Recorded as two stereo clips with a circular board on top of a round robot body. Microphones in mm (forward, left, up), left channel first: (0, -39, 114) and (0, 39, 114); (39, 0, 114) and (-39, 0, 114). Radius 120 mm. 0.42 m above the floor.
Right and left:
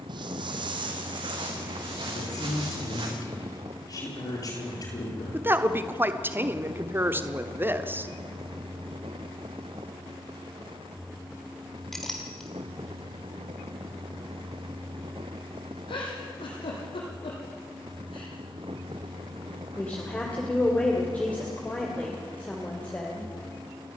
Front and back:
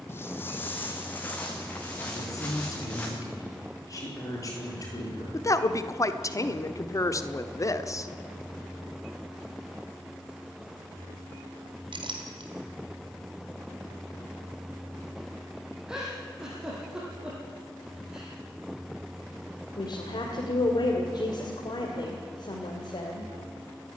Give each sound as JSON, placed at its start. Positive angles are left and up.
{"t": 0.1, "sound": "footsteps", "azimuth_deg": 60, "distance_m": 1.1}
{"t": 2.1, "sound": "a woman speaking", "azimuth_deg": -50, "distance_m": 8.5}
{"t": 5.3, "sound": "a woman speaking", "azimuth_deg": 35, "distance_m": 1.2}
{"t": 11.9, "sound": "a clink", "azimuth_deg": -175, "distance_m": 3.0}
{"t": 15.9, "sound": "a giggle", "azimuth_deg": -100, "distance_m": 5.0}
{"t": 19.8, "sound": "a woman speaking", "azimuth_deg": -15, "distance_m": 2.5}